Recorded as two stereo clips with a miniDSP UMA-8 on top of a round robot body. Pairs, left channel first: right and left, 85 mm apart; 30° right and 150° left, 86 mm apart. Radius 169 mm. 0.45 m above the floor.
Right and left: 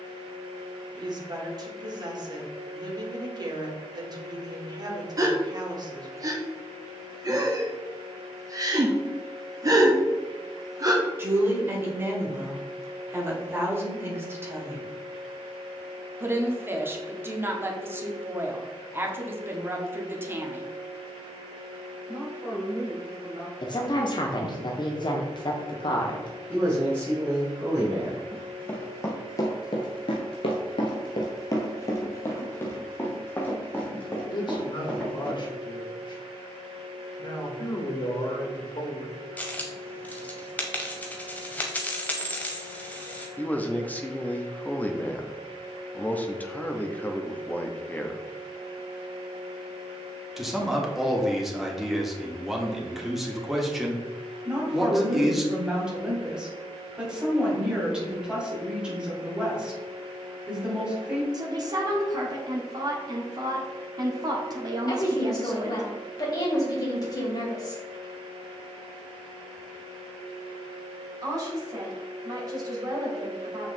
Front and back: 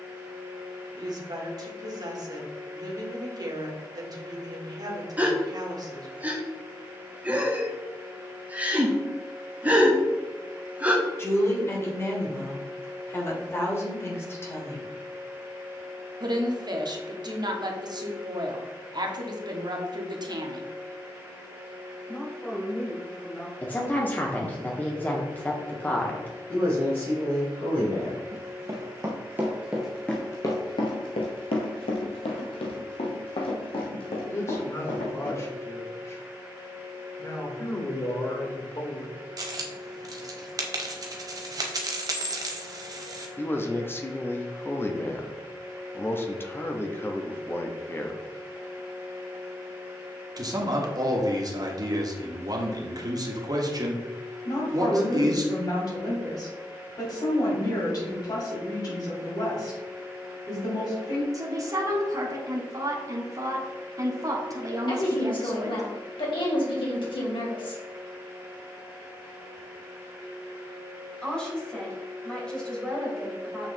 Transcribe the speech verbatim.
It is better to possess it, living in a garret, than to be the inhabitant of palaces. Julie and Emmanuel have a thousand things to tell you. Put in the fish, but do not let the soup boil after it has been rubbed through the tanning. It sometimes happens that the exempt accept the card. He was once even a holy man. It's rather much, dearest. Now here we are at the podium. He was an exceedingly holy man, almost entirely covered with white hair. To sum up all these ideas in one inclusive question, not far what removed is... from Mount Olympus, but somewhat nearer to the placid regions of the West, is the most painful... So they sat on the carpet and thought and thought and thought till they almost Everything was going well, but Anne was beginning to feel nervous. All she said might just as well have been about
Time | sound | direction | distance
0.9 | a woman speaking | 120° left | 2 m
5.2 | a gasp | 85° left | 1.7 m
11.2 | a woman speaking | 30° left | 2.5 m
16.2 | a woman speaking | 150° left | 1.5 m
22.1 | a woman speaking | 50° left | 2.5 m
23.6 | a woman speaking | 95° right | 1.1 m
26.5 | a man speaking | 30° left | 3.5 m
28.3 | running footsteps | 160° right | 1.2 m
34.3 | a man speaking | 80° right | 2.5 m
39.4 | a dropped coin | 160° right | 0.6 m
43.4 | a man speaking | 45° right | 1.1 m
50.4 | a man speaking | 175° left | 1.7 m
54.5 | a woman speaking | 10° left | 3.5 m
61.3 | a woman speaking | 115° left | 1.6 m
64.9 | a woman speaking | 45° right | 3 m
71.2 | a woman speaking | 50° left | 3.5 m